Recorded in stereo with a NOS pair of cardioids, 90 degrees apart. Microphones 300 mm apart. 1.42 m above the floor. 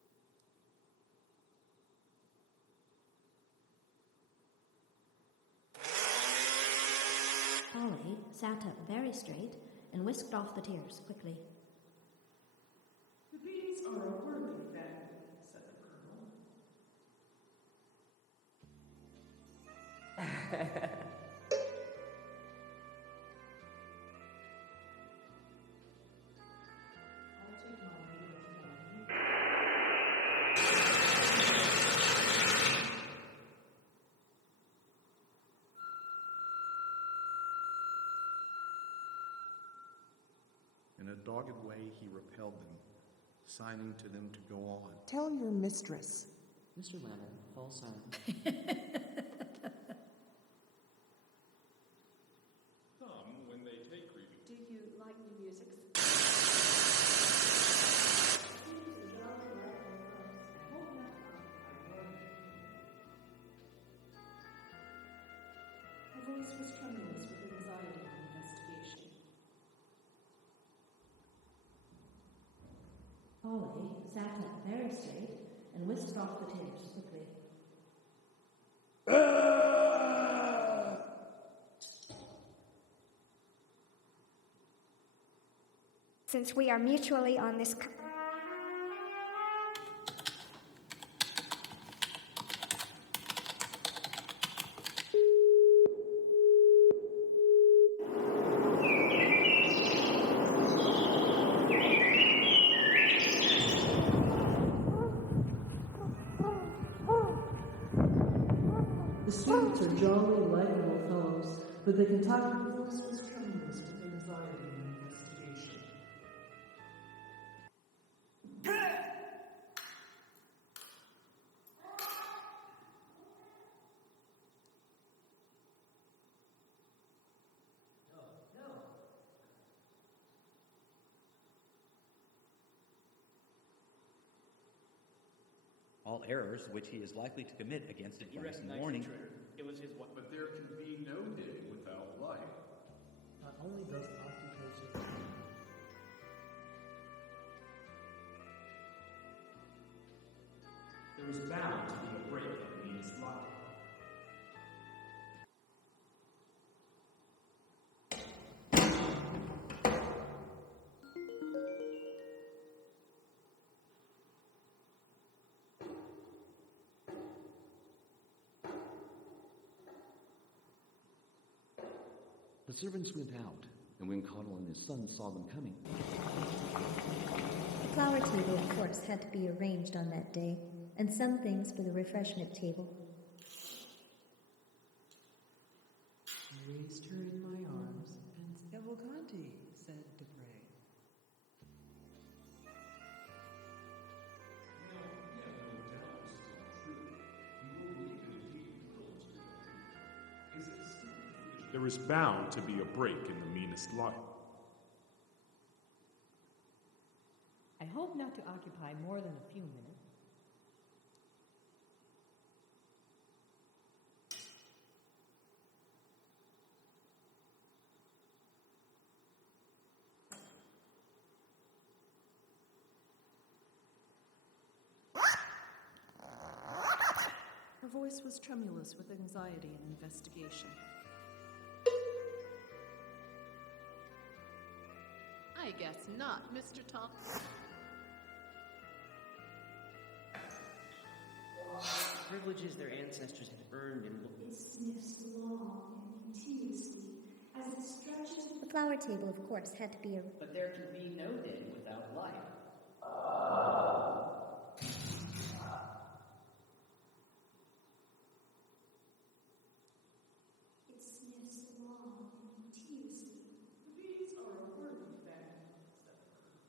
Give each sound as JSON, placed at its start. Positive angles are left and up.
{"t": 5.7, "sound": "a blender", "azimuth_deg": -65, "distance_m": 0.8}
{"t": 7.7, "sound": "a woman speaking", "azimuth_deg": 45, "distance_m": 0.7}
{"t": 13.3, "sound": "a woman speaking", "azimuth_deg": 50, "distance_m": 4.0}
{"t": 20.2, "sound": "laughter", "azimuth_deg": 0, "distance_m": 1.1}
{"t": 21.5, "sound": "a cowbell", "azimuth_deg": -10, "distance_m": 1.0}
{"t": 27.4, "sound": "a woman speaking", "azimuth_deg": 50, "distance_m": 4.5}
{"t": 29.1, "sound": "a buzzer", "azimuth_deg": -65, "distance_m": 5.0}
{"t": 30.6, "sound": "a running tap", "azimuth_deg": 45, "distance_m": 3.5}
{"t": 35.8, "sound": "a flute", "azimuth_deg": -20, "distance_m": 1.6}
{"t": 41.0, "sound": "a man speaking", "azimuth_deg": -45, "distance_m": 0.7}
{"t": 45.1, "sound": "a woman speaking", "azimuth_deg": 15, "distance_m": 0.5}
{"t": 46.8, "sound": "a man speaking", "azimuth_deg": -15, "distance_m": 1.5}
{"t": 48.1, "sound": "a giggle", "azimuth_deg": 0, "distance_m": 0.7}
{"t": 53.0, "sound": "a man speaking", "azimuth_deg": 40, "distance_m": 1.7}
{"t": 54.5, "sound": "a woman speaking", "azimuth_deg": 0, "distance_m": 2.5}
{"t": 56.0, "sound": "a hiss", "azimuth_deg": -45, "distance_m": 0.7}
{"t": 58.5, "sound": "a woman speaking", "azimuth_deg": -60, "distance_m": 4.5}
{"t": 60.5, "sound": "a man speaking", "azimuth_deg": 25, "distance_m": 3.0}
{"t": 66.1, "sound": "a woman speaking", "azimuth_deg": -20, "distance_m": 3.5}
{"t": 71.0, "sound": "running footsteps", "azimuth_deg": -50, "distance_m": 5.0}
{"t": 73.4, "sound": "a woman speaking", "azimuth_deg": -35, "distance_m": 1.6}
{"t": 79.1, "sound": "a shout", "azimuth_deg": 20, "distance_m": 0.7}
{"t": 81.8, "sound": "a gunshot", "azimuth_deg": 35, "distance_m": 4.0}
{"t": 86.3, "sound": "a woman speaking", "azimuth_deg": 70, "distance_m": 0.6}
{"t": 88.0, "sound": "a trumpet", "azimuth_deg": 70, "distance_m": 3.0}
{"t": 89.8, "sound": "typing on a keyboard", "azimuth_deg": 0, "distance_m": 0.7}
{"t": 95.1, "sound": "an alarm", "azimuth_deg": 70, "distance_m": 0.6}
{"t": 98.0, "sound": "a bird", "azimuth_deg": 25, "distance_m": 4.5}
{"t": 103.6, "sound": "a bird", "azimuth_deg": 5, "distance_m": 0.9}
{"t": 109.3, "sound": "a woman speaking", "azimuth_deg": -55, "distance_m": 1.4}
{"t": 112.6, "sound": "a woman speaking", "azimuth_deg": -15, "distance_m": 5.5}
{"t": 118.4, "sound": "a shout", "azimuth_deg": -65, "distance_m": 1.6}
{"t": 119.8, "sound": "a dropped coin", "azimuth_deg": 55, "distance_m": 2.5}
{"t": 121.8, "sound": "a cat meowing", "azimuth_deg": -55, "distance_m": 2.5}
{"t": 128.1, "sound": "a man speaking", "azimuth_deg": 55, "distance_m": 5.0}
{"t": 136.1, "sound": "a man speaking", "azimuth_deg": 30, "distance_m": 0.6}
{"t": 138.2, "sound": "a man speaking", "azimuth_deg": 0, "distance_m": 2.0}
{"t": 140.2, "sound": "a man speaking", "azimuth_deg": 50, "distance_m": 2.5}
{"t": 143.4, "sound": "a man speaking", "azimuth_deg": -50, "distance_m": 1.7}
{"t": 144.9, "sound": "a thud", "azimuth_deg": 10, "distance_m": 2.5}
{"t": 151.2, "sound": "a man speaking", "azimuth_deg": 65, "distance_m": 3.0}
{"t": 158.1, "sound": "a door slam", "azimuth_deg": 30, "distance_m": 1.5}
{"t": 161.0, "sound": "a ringtone", "azimuth_deg": 50, "distance_m": 0.9}
{"t": 165.8, "sound": "dishes clattering", "azimuth_deg": 35, "distance_m": 5.0}
{"t": 172.7, "sound": "a man speaking", "azimuth_deg": -5, "distance_m": 0.7}
{"t": 175.8, "sound": "boiling", "azimuth_deg": 70, "distance_m": 0.8}
{"t": 177.8, "sound": "a woman speaking", "azimuth_deg": 25, "distance_m": 0.8}
{"t": 183.4, "sound": "tape being pulled", "azimuth_deg": -40, "distance_m": 4.0}
{"t": 186.5, "sound": "a woman speaking", "azimuth_deg": -55, "distance_m": 1.7}
{"t": 188.7, "sound": "a woman speaking", "azimuth_deg": -30, "distance_m": 1.0}
{"t": 194.8, "sound": "a man speaking", "azimuth_deg": -60, "distance_m": 5.5}
{"t": 201.7, "sound": "a man speaking", "azimuth_deg": 60, "distance_m": 0.9}
{"t": 207.8, "sound": "a man speaking", "azimuth_deg": 25, "distance_m": 0.6}
{"t": 214.3, "sound": "a snare drum", "azimuth_deg": 10, "distance_m": 3.0}
{"t": 220.3, "sound": "a microwave", "azimuth_deg": 5, "distance_m": 1.3}
{"t": 225.2, "sound": "a zipper", "azimuth_deg": -15, "distance_m": 0.5}
{"t": 227.8, "sound": "a woman speaking", "azimuth_deg": 55, "distance_m": 0.7}
{"t": 231.9, "sound": "a cowbell", "azimuth_deg": 5, "distance_m": 1.1}
{"t": 235.6, "sound": "a woman speaking", "azimuth_deg": -60, "distance_m": 0.7}
{"t": 237.2, "sound": "a whoosh", "azimuth_deg": -10, "distance_m": 1.5}
{"t": 240.3, "sound": "a running tap", "azimuth_deg": 0, "distance_m": 5.0}
{"t": 242.1, "sound": "a man speaking", "azimuth_deg": 40, "distance_m": 1.2}
{"t": 244.4, "sound": "a woman speaking", "azimuth_deg": -65, "distance_m": 3.5}
{"t": 248.6, "sound": "a woman speaking", "azimuth_deg": -30, "distance_m": 0.7}
{"t": 250.4, "sound": "a man speaking", "azimuth_deg": 25, "distance_m": 2.5}
{"t": 253.0, "sound": "breathing", "azimuth_deg": 15, "distance_m": 3.5}
{"t": 254.8, "sound": "a drill", "azimuth_deg": 35, "distance_m": 6.0}
{"t": 260.9, "sound": "a woman speaking", "azimuth_deg": -50, "distance_m": 5.5}
{"t": 263.8, "sound": "a woman speaking", "azimuth_deg": -50, "distance_m": 6.0}